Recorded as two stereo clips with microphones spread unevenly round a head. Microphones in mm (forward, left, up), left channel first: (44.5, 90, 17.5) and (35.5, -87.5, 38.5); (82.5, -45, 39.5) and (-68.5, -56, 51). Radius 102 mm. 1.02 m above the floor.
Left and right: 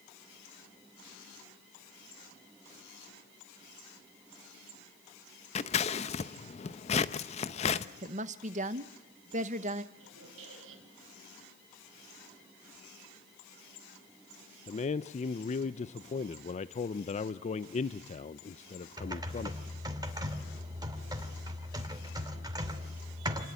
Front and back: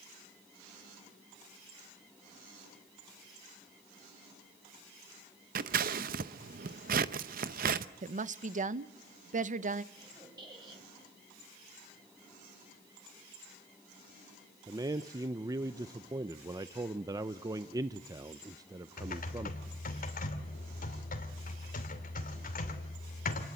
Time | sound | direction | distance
5.5 | scissors | 145° left | 0.7 m
8.0 | a woman speaking | 145° right | 0.9 m
9.9 | a squeak | 115° right | 5 m
14.7 | a man speaking | 115° left | 0.6 m
19.0 | typing on a keyboard | 25° right | 2.5 m